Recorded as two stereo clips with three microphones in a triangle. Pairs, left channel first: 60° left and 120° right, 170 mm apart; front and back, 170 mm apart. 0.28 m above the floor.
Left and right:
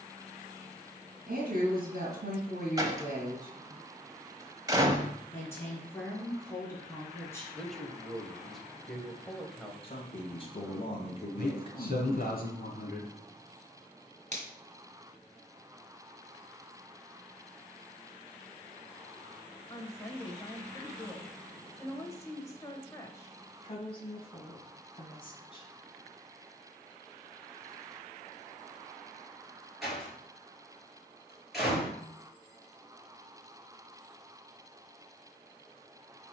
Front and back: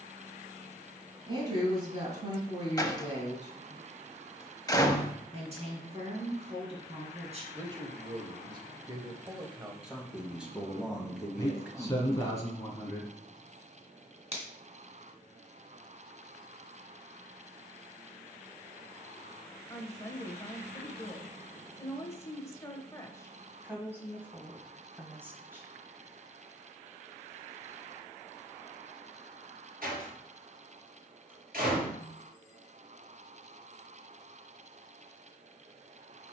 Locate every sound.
1.3 s a woman speaking: 140° right, 2.5 m
2.8 s a door slam: 60° right, 0.8 m
5.3 s a woman speaking: 135° left, 3 m
7.5 s a man speaking: 150° left, 1.0 m
9.8 s a man speaking: 95° left, 1.7 m
11.4 s a man speaking: 70° left, 2.5 m
14.3 s a finger snap: 140° right, 1.7 m
19.7 s a woman speaking: 30° left, 0.9 m
23.6 s a woman speaking: 105° left, 1.6 m
29.8 s a door slam: 150° left, 3.5 m